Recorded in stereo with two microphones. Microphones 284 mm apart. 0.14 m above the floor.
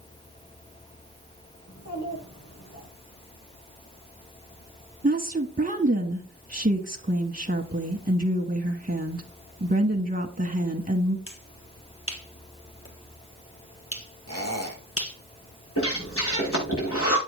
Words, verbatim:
Master Brandon! She exclaimed sharply and drew away her hand. Brandon dropped the hand and...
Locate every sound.
1.7 s a child speaking: 70° left (ahead or behind), 6 m
5.0 s a woman speaking: 30° right (ahead or behind), 1.1 m
11.3 s a finger snap: 50° left (ahead or behind), 2.5 m
14.3 s a squeak: 60° left (ahead or behind), 4 m
15.8 s breathing: 55° left (ahead or behind), 7.5 m